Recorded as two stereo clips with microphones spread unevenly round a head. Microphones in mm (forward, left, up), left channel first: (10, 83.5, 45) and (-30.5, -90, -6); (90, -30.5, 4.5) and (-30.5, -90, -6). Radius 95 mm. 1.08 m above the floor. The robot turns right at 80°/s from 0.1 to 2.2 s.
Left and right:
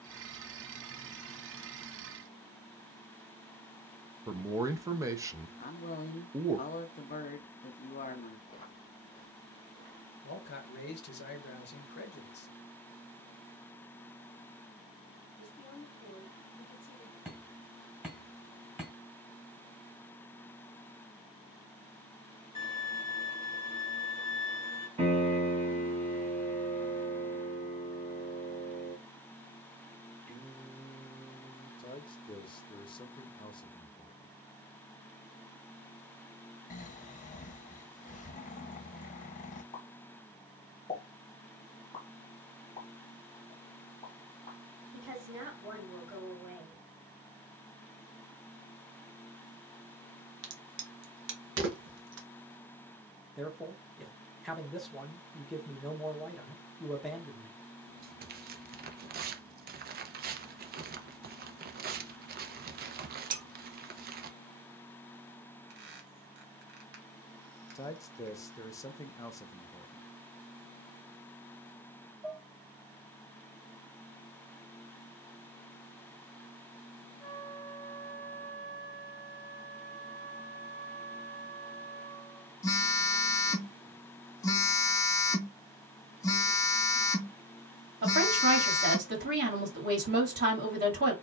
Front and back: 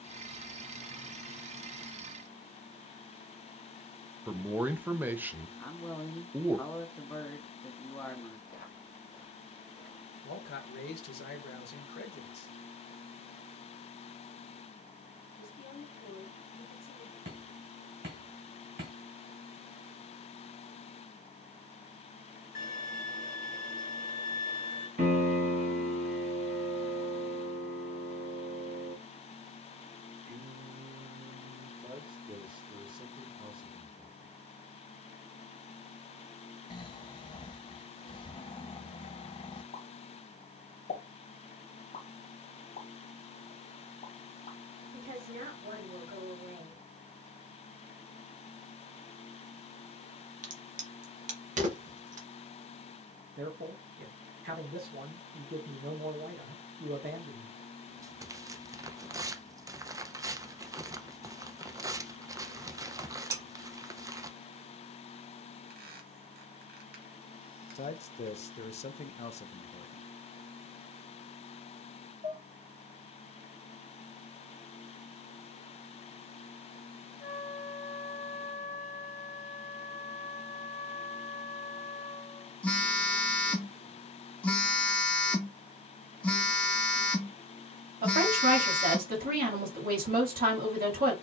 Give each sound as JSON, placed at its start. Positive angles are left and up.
{"t": 4.3, "sound": "a man speaking", "azimuth_deg": -95, "distance_m": 0.5}
{"t": 5.6, "sound": "a man speaking", "azimuth_deg": 95, "distance_m": 0.6}
{"t": 8.5, "sound": "footsteps", "azimuth_deg": 25, "distance_m": 1.7}
{"t": 10.2, "sound": "a man speaking", "azimuth_deg": 35, "distance_m": 0.9}
{"t": 15.4, "sound": "a woman speaking", "azimuth_deg": 10, "distance_m": 1.7}
{"t": 17.2, "sound": "hammering", "azimuth_deg": 165, "distance_m": 2.0}
{"t": 22.6, "sound": "a violin", "azimuth_deg": 10, "distance_m": 1.6}
{"t": 25.0, "sound": "a piano", "azimuth_deg": -170, "distance_m": 1.4}
{"t": 30.3, "sound": "singing", "azimuth_deg": 155, "distance_m": 0.8}
{"t": 31.8, "sound": "a man speaking", "azimuth_deg": 150, "distance_m": 0.6}
{"t": 36.7, "sound": "snoring", "azimuth_deg": 40, "distance_m": 0.5}
{"t": 39.7, "sound": "a pop", "azimuth_deg": 25, "distance_m": 1.4}
{"t": 44.9, "sound": "a woman speaking", "azimuth_deg": -170, "distance_m": 2.0}
{"t": 50.4, "sound": "a crack", "azimuth_deg": -120, "distance_m": 1.0}
{"t": 53.4, "sound": "a man speaking", "azimuth_deg": 170, "distance_m": 0.9}
{"t": 57.9, "sound": "tearing paper", "azimuth_deg": -90, "distance_m": 0.6}
{"t": 63.3, "sound": "dishes clattering", "azimuth_deg": -155, "distance_m": 0.7}
{"t": 65.7, "sound": "a squeak", "azimuth_deg": -140, "distance_m": 1.1}
{"t": 67.8, "sound": "a man speaking", "azimuth_deg": -5, "distance_m": 0.5}
{"t": 72.2, "sound": "dishes clattering", "azimuth_deg": -155, "distance_m": 2.0}
{"t": 77.2, "sound": "a flute", "azimuth_deg": 30, "distance_m": 0.7}
{"t": 82.6, "sound": "a phone buzzing", "azimuth_deg": 95, "distance_m": 0.6}
{"t": 88.0, "sound": "a woman speaking", "azimuth_deg": -135, "distance_m": 2.0}